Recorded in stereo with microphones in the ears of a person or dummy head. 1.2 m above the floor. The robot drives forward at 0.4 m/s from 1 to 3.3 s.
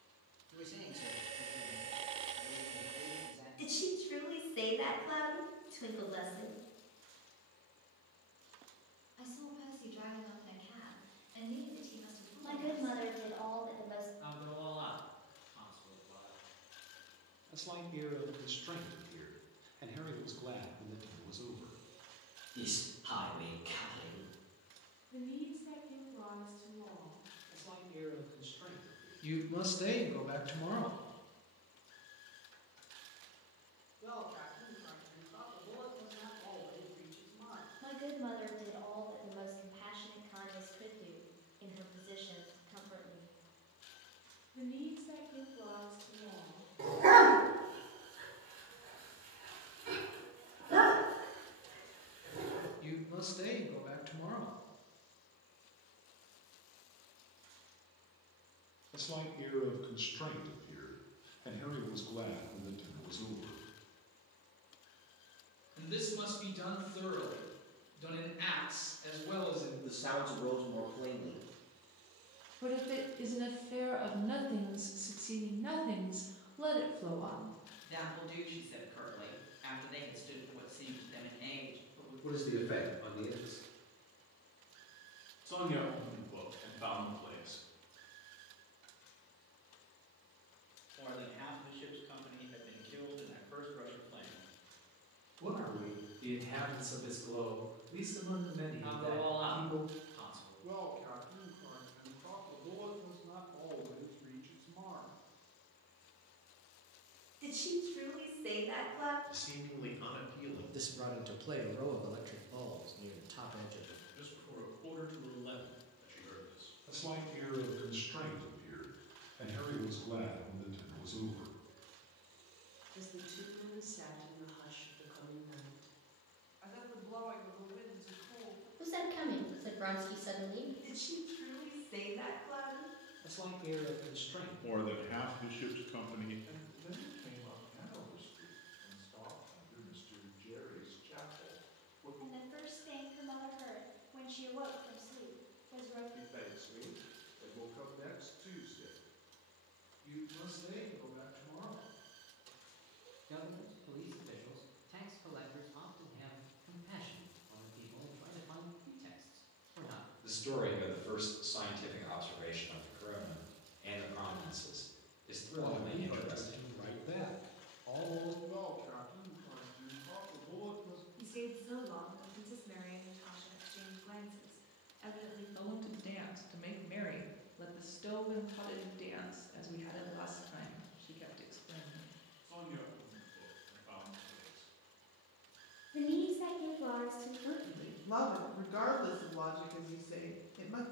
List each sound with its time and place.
0.5 s a man speaking: 75° right (ahead or behind), 0.9 m; by 3.5 s 40° right (ahead or behind), 1.3 m
3.6 s a woman speaking: 65° left (ahead or behind), 1.4 m
9.2 s a woman speaking: 60° left (ahead or behind), 1.3 m
12.4 s a woman speaking: 20° left (ahead or behind), 1.3 m
14.2 s a man speaking: 50° left (ahead or behind), 2 m
17.5 s a man speaking: 25° right (ahead or behind), 0.8 m
22.6 s a man speaking: 30° right (ahead or behind), 1.5 m
25.1 s a woman speaking: 50° left (ahead or behind), 2 m
27.5 s a man speaking: 20° right (ahead or behind), 1.7 m
29.2 s a man speaking: 35° left (ahead or behind), 0.6 m
34.0 s a man speaking: 10° left (ahead or behind), 1.6 m
37.8 s a woman speaking: 25° right (ahead or behind), 0.9 m
44.5 s a woman speaking: 20° left (ahead or behind), 1.8 m
46.8 s a dog barking: 40° right (ahead or behind), 0.9 m
52.8 s a man speaking: 45° left (ahead or behind), 0.7 m
58.9 s a man speaking: 20° left (ahead or behind), 0.8 m
65.8 s a man speaking: 45° left (ahead or behind), 1.7 m
69.8 s a man speaking: 35° left (ahead or behind), 0.8 m
72.6 s a woman speaking: 10° right (ahead or behind), 0.6 m
77.8 s a woman speaking: 55° left (ahead or behind), 1.6 m
82.2 s a man speaking: 50° left (ahead or behind), 0.8 m
85.5 s a man speaking: 5° left (ahead or behind), 2 m
91.0 s a man speaking: 5° left (ahead or behind), 1.7 m
95.4 s a man speaking: 25° right (ahead or behind), 1.7 m
98.8 s a man speaking: 55° right (ahead or behind), 1.2 m
100.6 s a man speaking: 45° right (ahead or behind), 0.9 m
107.4 s a woman speaking: 10° right (ahead or behind), 1.6 m
109.3 s a man speaking: 50° left (ahead or behind), 0.9 m
110.7 s a man speaking: 20° right (ahead or behind), 0.6 m
114.2 s a man speaking: 35° left (ahead or behind), 2 m
116.9 s a man speaking: 10° right (ahead or behind), 1.3 m
123.0 s a woman speaking: 50° right (ahead or behind), 1.1 m
126.6 s a woman speaking: centre (ahead or behind), 1.8 m
128.8 s a woman speaking: 20° right (ahead or behind), 1.1 m
130.8 s a woman speaking: 10° left (ahead or behind), 1.7 m
133.2 s a man speaking: 25° left (ahead or behind), 0.9 m
134.6 s a man speaking: 30° left (ahead or behind), 0.5 m
136.5 s a man speaking: 25° left (ahead or behind), 1.6 m
142.2 s a woman speaking: 5° left (ahead or behind), 2 m
146.1 s a man speaking: 20° right (ahead or behind), 0.9 m
150.0 s a man speaking: 10° left (ahead or behind), 1.7 m
153.3 s a man speaking: 75° right (ahead or behind), 0.7 m
160.2 s a man speaking: 20° left (ahead or behind), 1.7 m
165.6 s a man speaking: 75° left (ahead or behind), 0.6 m
168.4 s a man speaking: 25° left (ahead or behind), 1.2 m
171.2 s a woman speaking: 5° right (ahead or behind), 1.9 m
175.6 s a woman speaking: 35° left (ahead or behind), 0.6 m
182.4 s a man speaking: 15° right (ahead or behind), 1.7 m
185.9 s a woman speaking: 35° left (ahead or behind), 0.5 m
187.4 s a woman speaking: 75° left (ahead or behind), 0.6 m